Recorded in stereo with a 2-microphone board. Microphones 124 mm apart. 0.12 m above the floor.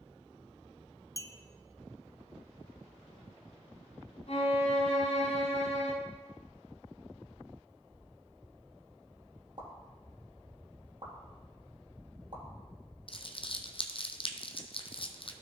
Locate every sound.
1.2 s a clink: 30° left (ahead or behind), 0.7 m
4.3 s a violin: 65° left (ahead or behind), 3.5 m
9.6 s a pop: 35° right (ahead or behind), 2.5 m
13.1 s crumpling: 50° left (ahead or behind), 0.9 m